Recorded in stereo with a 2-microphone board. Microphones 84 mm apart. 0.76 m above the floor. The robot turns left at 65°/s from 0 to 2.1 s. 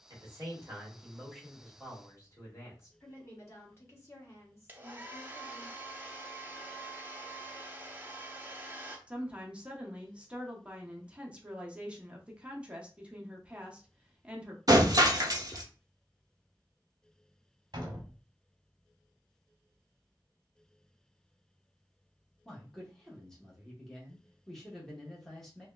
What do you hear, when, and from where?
0.1 s a man speaking: 100° right, 1.3 m; by 2.9 s 130° left, 1.3 m
3.0 s a woman speaking: 35° left (ahead or behind), 1.0 m
4.7 s a hair dryer: 25° right (ahead or behind), 0.6 m
9.1 s a woman speaking: 15° right (ahead or behind), 0.7 m
14.7 s breaking glass: 50° right (ahead or behind), 0.6 m
17.7 s a door slam: 60° right (ahead or behind), 0.9 m
22.4 s a man speaking: 5° left (ahead or behind), 1.1 m